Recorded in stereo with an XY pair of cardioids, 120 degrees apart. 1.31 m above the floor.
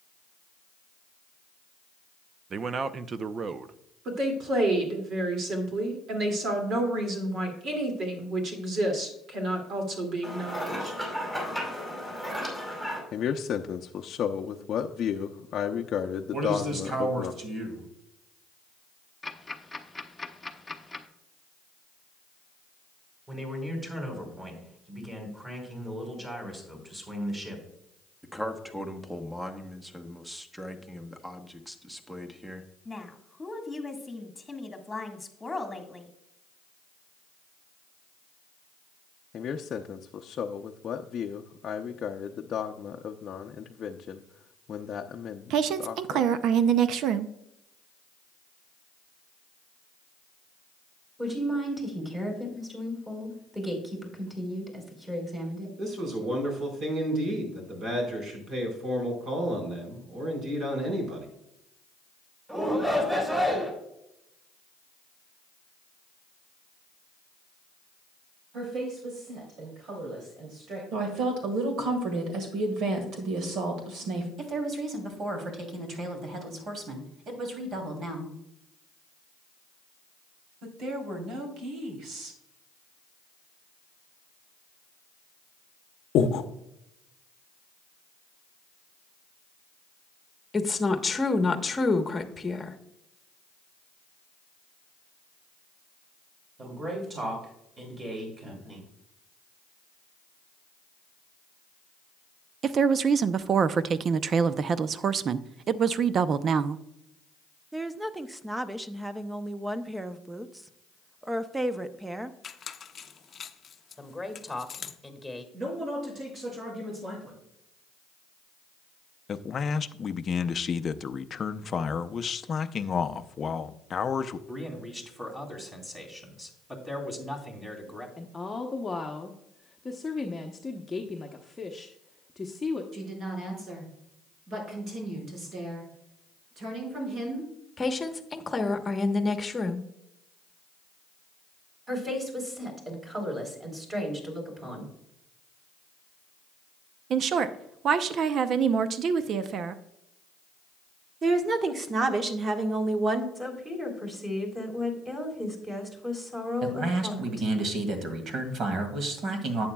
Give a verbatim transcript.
They went out into the road. But they played very simply, and they saw no reason why anything which exists cannot also be acknowledged. And your sentence will show with what view I regarded the dogma. What is this cow worth to you? When they were near turnover point, he began cranking the little gyroscope to swing the ship. The carved totem pole monuments are the most striking of the objects displayed here. Now, who of you has seen Timmy the Flying Squirrel lately? And your sentence will show with what view I regarded the dogma of non-intervention when that amendment. Patience and Clara are in the next room. Would you mind taking care of it, Mister Wingfold? The gatekeeper continued as the curé examined it. This was a wonderful thing indeed, that the Badger should pay a formal call on them, or indeed on anybody. Her face was set and colorless and straight. Though I felt a little comforted as we advanced to the assault of Snaith. If there was reason before for taking the trail of the Headless Horseman, it was redoubled now. But there were no geese. Oh. It's not true, not true, cried Pierre. Some grave talk in gay company. If there was reason before for taking the trail of the Headless Horseman, it was redoubled now. There is nothing snobbish in having only one pair of boots, or a favorite pair. Some grave talk in gay. No one ought to take such arguments lightly. At last, we began to see that the return fire was slacking off, while ours... Brian reached for other sensations, but there was nothing there to grip. And all the while, the survey man stood gaping like a fish to see what... She did not answer, but continued to stare. Turning from him... Patience and Clara are in the next room. Her face was set and colorless and strange to look upon. In short, why should I have any more to do with the affair? There is nothing snobbish in having only one. So Peter perceived that what ailed his guest was sorrow. At last we began to see that the return fire was slacking off.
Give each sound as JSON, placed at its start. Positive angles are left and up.
{"t": 2.5, "sound": "a man speaking", "azimuth_deg": -40, "distance_m": 0.6}
{"t": 4.0, "sound": "a woman speaking", "azimuth_deg": -55, "distance_m": 2.5}
{"t": 10.2, "sound": "dishes clattering", "azimuth_deg": -20, "distance_m": 5.0}
{"t": 13.1, "sound": "a man speaking", "azimuth_deg": 50, "distance_m": 0.6}
{"t": 16.3, "sound": "a man speaking", "azimuth_deg": -55, "distance_m": 2.5}
{"t": 19.2, "sound": "ticking", "azimuth_deg": 10, "distance_m": 0.9}
{"t": 23.3, "sound": "a man speaking", "azimuth_deg": -20, "distance_m": 5.0}
{"t": 28.2, "sound": "a man speaking", "azimuth_deg": -5, "distance_m": 1.1}
{"t": 32.9, "sound": "a woman speaking", "azimuth_deg": 15, "distance_m": 1.7}
{"t": 39.3, "sound": "a man speaking", "azimuth_deg": 45, "distance_m": 0.6}
{"t": 45.5, "sound": "a woman speaking", "azimuth_deg": -70, "distance_m": 0.5}
{"t": 51.2, "sound": "a woman speaking", "azimuth_deg": -15, "distance_m": 4.0}
{"t": 55.8, "sound": "a man speaking", "azimuth_deg": -55, "distance_m": 4.5}
{"t": 62.5, "sound": "a shout", "azimuth_deg": -15, "distance_m": 5.0}
{"t": 68.5, "sound": "a woman speaking", "azimuth_deg": -60, "distance_m": 3.0}
{"t": 70.9, "sound": "a woman speaking", "azimuth_deg": -70, "distance_m": 1.7}
{"t": 74.4, "sound": "a woman speaking", "azimuth_deg": -50, "distance_m": 3.0}
{"t": 80.6, "sound": "a woman speaking", "azimuth_deg": -70, "distance_m": 3.0}
{"t": 86.2, "sound": "breathing", "azimuth_deg": 70, "distance_m": 0.7}
{"t": 90.5, "sound": "a woman speaking", "azimuth_deg": 20, "distance_m": 1.2}
{"t": 96.6, "sound": "a woman speaking", "azimuth_deg": -30, "distance_m": 3.0}
{"t": 102.6, "sound": "a woman speaking", "azimuth_deg": -45, "distance_m": 0.6}
{"t": 107.7, "sound": "a woman speaking", "azimuth_deg": -10, "distance_m": 0.7}
{"t": 112.4, "sound": "a squeak", "azimuth_deg": 40, "distance_m": 0.7}
{"t": 114.0, "sound": "a woman speaking", "azimuth_deg": 0, "distance_m": 1.9}
{"t": 115.5, "sound": "a man speaking", "azimuth_deg": -40, "distance_m": 5.0}
{"t": 119.3, "sound": "a man speaking", "azimuth_deg": 35, "distance_m": 0.5}
{"t": 124.5, "sound": "a man speaking", "azimuth_deg": -15, "distance_m": 2.5}
{"t": 128.2, "sound": "a woman speaking", "azimuth_deg": 20, "distance_m": 0.9}
{"t": 132.9, "sound": "a woman speaking", "azimuth_deg": -55, "distance_m": 5.5}
{"t": 137.8, "sound": "a woman speaking", "azimuth_deg": 20, "distance_m": 1.1}
{"t": 141.9, "sound": "a woman speaking", "azimuth_deg": -25, "distance_m": 3.5}
{"t": 147.1, "sound": "a woman speaking", "azimuth_deg": -55, "distance_m": 0.7}
{"t": 151.2, "sound": "a woman speaking", "azimuth_deg": -35, "distance_m": 1.3}
{"t": 153.3, "sound": "a woman speaking", "azimuth_deg": -20, "distance_m": 3.5}
{"t": 156.6, "sound": "a man speaking", "azimuth_deg": -55, "distance_m": 2.0}